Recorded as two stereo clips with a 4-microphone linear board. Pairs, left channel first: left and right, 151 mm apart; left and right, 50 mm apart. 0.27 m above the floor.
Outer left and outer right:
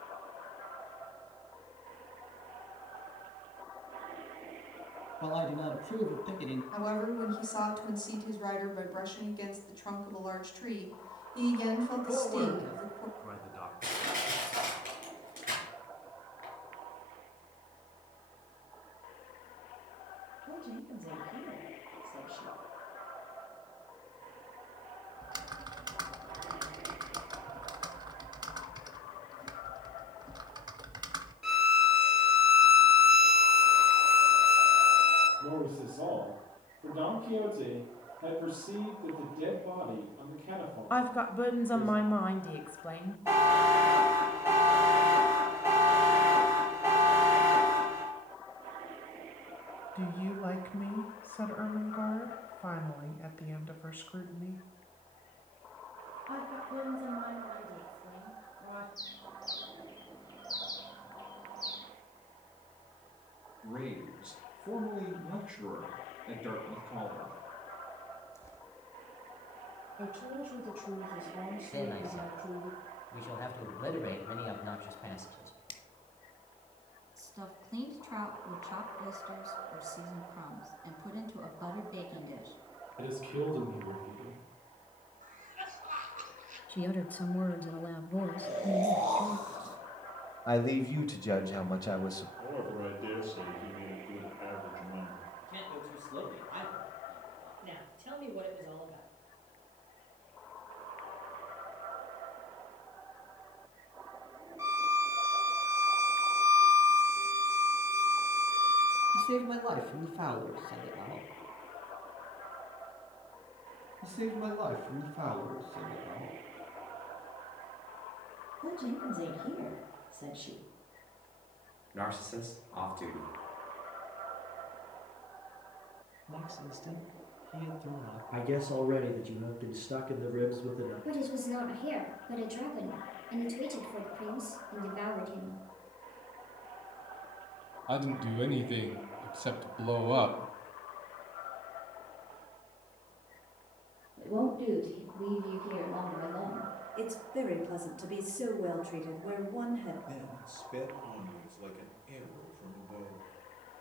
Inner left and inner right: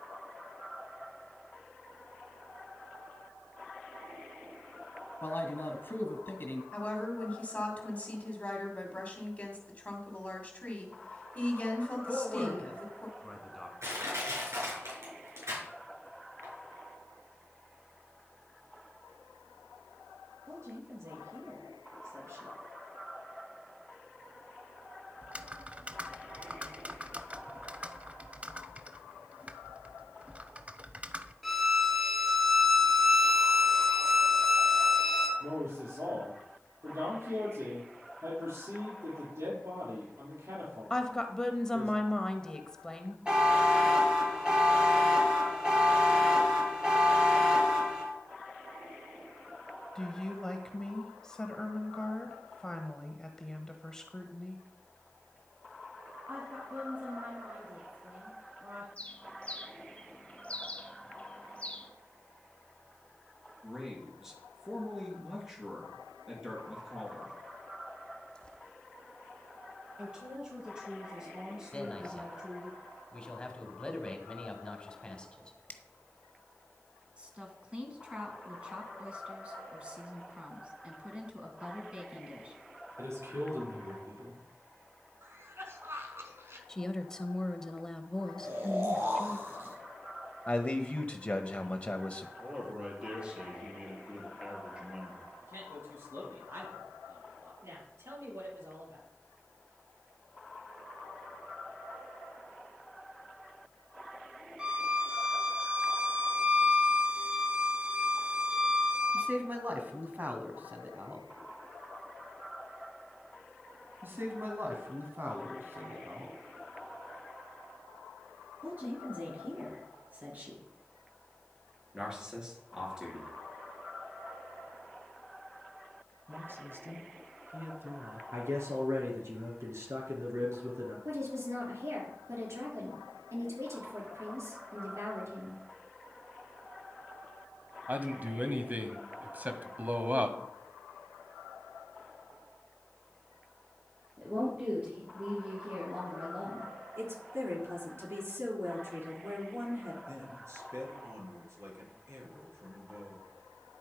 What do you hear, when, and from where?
5.2 s a man speaking: 50° left (ahead or behind), 1.8 m
6.7 s a woman speaking: 30° left (ahead or behind), 2.5 m
12.1 s a man speaking: 5° left (ahead or behind), 3.5 m
13.8 s crushing: 70° right (ahead or behind), 5 m
20.5 s a woman speaking: 80° right, 6 m
25.2 s typing on a keyboard: 30° right (ahead or behind), 0.6 m
31.4 s a violin: centre (ahead or behind), 2.5 m
35.4 s a man speaking: 80° right, 5.5 m
40.9 s a woman speaking: 15° left (ahead or behind), 1.2 m
43.2 s a buzzer: 20° right (ahead or behind), 4.5 m
50.0 s a woman speaking: 15° left (ahead or behind), 1.1 m
56.3 s a woman speaking: 50° right (ahead or behind), 2.5 m
59.0 s a bird: 25° left (ahead or behind), 1.1 m
63.6 s a man speaking: 10° right (ahead or behind), 4.5 m
68.3 s tearing paper: 20° left (ahead or behind), 2.5 m
70.0 s a woman speaking: 20° right (ahead or behind), 5 m
71.7 s a man speaking: 20° left (ahead or behind), 1.8 m
75.7 s a finger snap: 35° left (ahead or behind), 1.0 m
77.2 s a woman speaking: 25° right (ahead or behind), 2.5 m
83.0 s a man speaking: 75° right (ahead or behind), 6.5 m
85.2 s a cough: 60° right (ahead or behind), 2.5 m
86.7 s a woman speaking: 10° left (ahead or behind), 0.9 m
88.4 s snoring: 55° right (ahead or behind), 6.5 m
90.5 s a man speaking: 25° left (ahead or behind), 0.9 m
92.4 s a man speaking: 20° right (ahead or behind), 5 m
95.4 s a man speaking: 60° right (ahead or behind), 5 m
97.6 s a woman speaking: 65° right (ahead or behind), 6.5 m
104.6 s a violin: 20° right (ahead or behind), 2.5 m
109.1 s a man speaking: 40° right (ahead or behind), 1.8 m
114.0 s a man speaking: 50° right (ahead or behind), 1.8 m
118.6 s a woman speaking: 35° right (ahead or behind), 4.5 m
121.9 s a man speaking: 15° right (ahead or behind), 5 m
126.3 s a man speaking: 50° right (ahead or behind), 1.8 m
128.3 s a man speaking: 75° right (ahead or behind), 3.5 m
131.1 s a woman speaking: 75° right (ahead or behind), 5.5 m
137.9 s a man speaking: 35° right (ahead or behind), 1.2 m
144.2 s a woman speaking: 30° right (ahead or behind), 4.5 m
147.0 s a woman speaking: 60° right (ahead or behind), 4 m
150.1 s a man speaking: 75° right (ahead or behind), 4 m